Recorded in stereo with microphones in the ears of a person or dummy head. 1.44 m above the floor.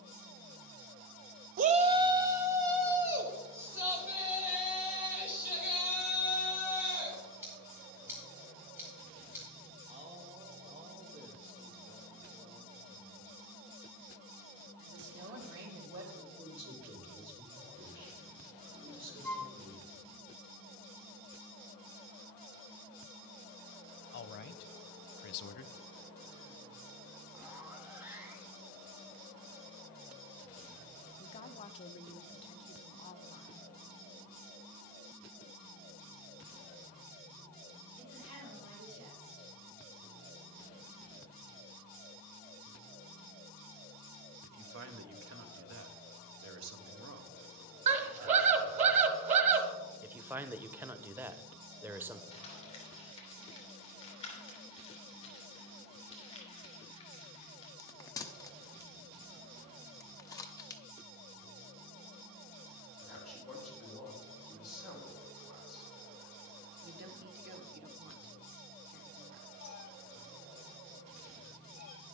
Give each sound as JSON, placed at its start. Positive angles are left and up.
{"t": 1.6, "sound": "a shout", "side_deg": -45, "distance_m": 0.5}
{"t": 7.4, "sound": "scissors", "side_deg": -10, "distance_m": 3.0}
{"t": 9.9, "sound": "a man speaking", "side_deg": -30, "distance_m": 1.1}
{"t": 14.8, "sound": "a woman speaking", "side_deg": -75, "distance_m": 3.0}
{"t": 16.1, "sound": "a man speaking", "side_deg": -40, "distance_m": 4.0}
{"t": 19.2, "sound": "a flute", "side_deg": 0, "distance_m": 0.8}
{"t": 24.1, "sound": "a man speaking", "side_deg": 55, "distance_m": 0.6}
{"t": 27.3, "sound": "a zipper", "side_deg": -10, "distance_m": 1.5}
{"t": 31.2, "sound": "a woman speaking", "side_deg": 35, "distance_m": 0.9}
{"t": 38.0, "sound": "a woman speaking", "side_deg": -40, "distance_m": 5.5}
{"t": 44.4, "sound": "a man speaking", "side_deg": -65, "distance_m": 1.2}
{"t": 47.9, "sound": "a scream", "side_deg": -40, "distance_m": 1.3}
{"t": 50.0, "sound": "a man speaking", "side_deg": -15, "distance_m": 0.6}
{"t": 52.3, "sound": "crumpling", "side_deg": 30, "distance_m": 3.0}
{"t": 57.8, "sound": "a bell", "side_deg": 20, "distance_m": 0.8}
{"t": 63.0, "sound": "a man speaking", "side_deg": 0, "distance_m": 5.0}
{"t": 66.8, "sound": "a woman speaking", "side_deg": -55, "distance_m": 1.1}
{"t": 69.6, "sound": "a cat meowing", "side_deg": 45, "distance_m": 2.5}